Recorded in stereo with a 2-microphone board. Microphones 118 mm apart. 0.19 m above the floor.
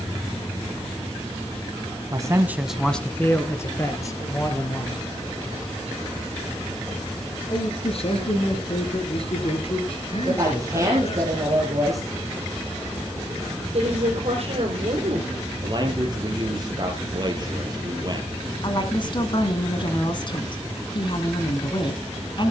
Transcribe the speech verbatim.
Licentious wants to feel its effects more than one. I used to something more painful, used to go through. If I can, instead of a low voice. It is a question of winning. The language we use about the voice as we went. A light was still burning in the general's tent. He hadn't remained awake.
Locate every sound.
2.1 s a man speaking: 35° right (ahead or behind), 1.2 m; by 5.0 s 30° left (ahead or behind), 4.5 m
7.5 s a man speaking: 55° left (ahead or behind), 4 m
10.2 s a woman speaking: 25° right (ahead or behind), 5 m
13.7 s a woman speaking: 60° right (ahead or behind), 5.5 m
15.6 s a man speaking: 40° right (ahead or behind), 3.5 m
18.6 s a woman speaking: 40° left (ahead or behind), 1.9 m